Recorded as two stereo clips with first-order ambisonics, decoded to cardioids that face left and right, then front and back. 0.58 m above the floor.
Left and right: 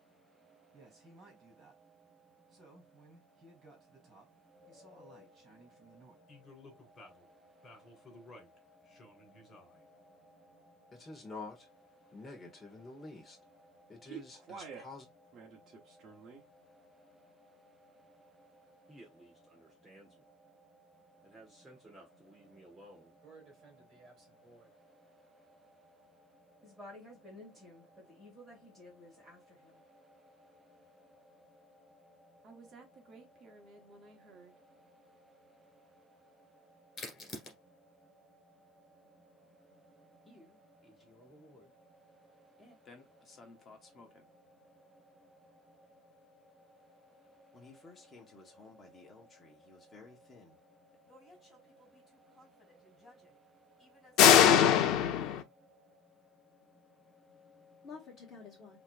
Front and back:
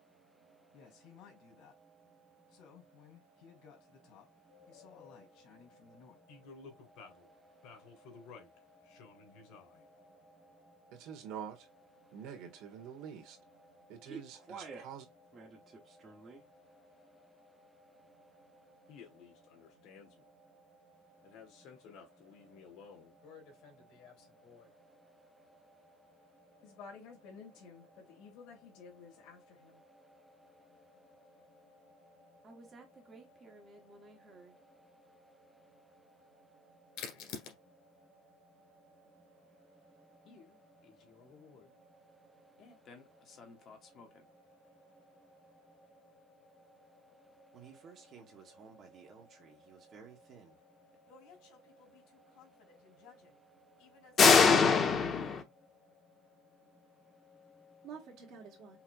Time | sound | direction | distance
0.7 | a man speaking | 30° right | 3.5 m
6.3 | a man speaking | 20° left | 2.5 m
10.9 | a man speaking | 165° left | 1.7 m
14.1 | a man speaking | 125° right | 1.2 m
18.9 | a man speaking | 15° right | 1.3 m
23.2 | a man speaking | 30° right | 3.5 m
26.6 | a woman speaking | 20° right | 2.5 m
32.4 | a woman speaking | 125° right | 1.3 m
37.0 | a crack | 25° left | 1.9 m
40.2 | a man speaking | 5° left | 1.5 m
42.9 | a man speaking | 35° left | 1.3 m
47.5 | a man speaking | 150° left | 1.6 m
51.1 | a woman speaking | 10° left | 3.5 m
54.2 | a door slam | 60° left | 0.7 m
57.8 | a woman speaking | 145° left | 1.9 m